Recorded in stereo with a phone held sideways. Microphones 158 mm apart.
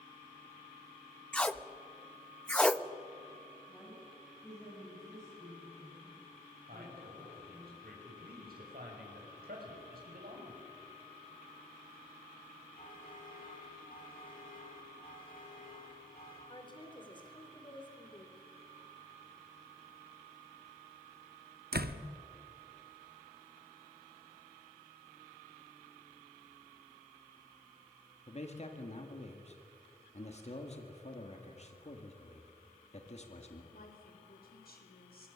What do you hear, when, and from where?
1.3 s tape being pulled: 5° left (ahead or behind), 0.6 m
3.7 s a woman speaking: 5° left (ahead or behind), 7.5 m
6.7 s a man speaking: 70° right (ahead or behind), 6.5 m
12.8 s a buzzer: 65° left (ahead or behind), 7.5 m
16.5 s a woman speaking: 30° left (ahead or behind), 3.5 m
21.7 s a door slam: 80° right, 1.0 m
28.3 s a man speaking: 45° left (ahead or behind), 2.0 m
33.7 s a woman speaking: 70° left (ahead or behind), 4 m